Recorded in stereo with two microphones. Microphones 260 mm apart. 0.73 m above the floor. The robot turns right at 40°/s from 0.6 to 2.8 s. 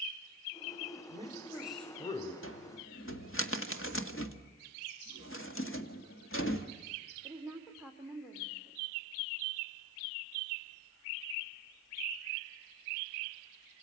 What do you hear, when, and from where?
1.1 s a man speaking: 25° right, 2.5 m; by 2.3 s 25° left, 2.5 m
2.4 s a cupboard door: 55° left (ahead or behind), 1.7 m
7.2 s a woman speaking: 5° right (ahead or behind), 2.5 m